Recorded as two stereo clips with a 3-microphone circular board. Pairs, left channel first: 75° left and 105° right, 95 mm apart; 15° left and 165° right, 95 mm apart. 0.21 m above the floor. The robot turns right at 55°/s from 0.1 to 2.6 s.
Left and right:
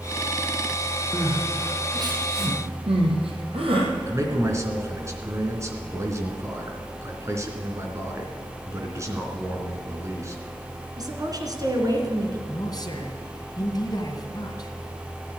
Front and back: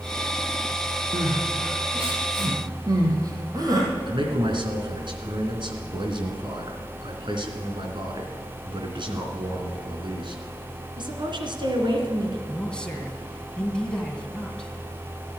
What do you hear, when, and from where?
1.1 s crying: 165° left, 3 m; by 3.9 s 115° right, 3 m
4.1 s a man speaking: 155° right, 3 m
11.0 s a woman speaking: 145° right, 2.5 m
12.5 s a man speaking: 90° left, 2.0 m